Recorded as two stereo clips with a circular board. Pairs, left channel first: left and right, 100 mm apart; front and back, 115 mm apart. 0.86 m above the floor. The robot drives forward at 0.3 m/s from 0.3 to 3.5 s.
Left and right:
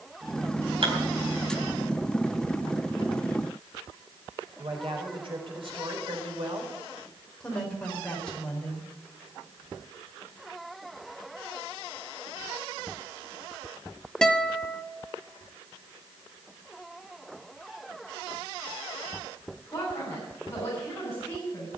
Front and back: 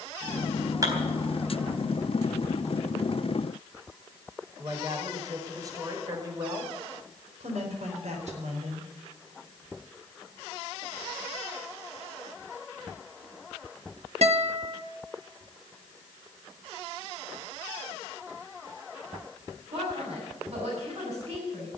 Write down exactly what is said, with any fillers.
I gather the drift of the story fairly well? Clement went back to London. Far from it, but what cannot escape from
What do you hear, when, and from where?
0.8 s dishes clattering: 120° right, 3.5 m
4.6 s a man speaking: 120° right, 4.5 m
7.4 s a woman speaking: 170° left, 4 m
14.2 s a guitar: 175° left, 1.1 m
19.7 s a woman speaking: 145° left, 7.5 m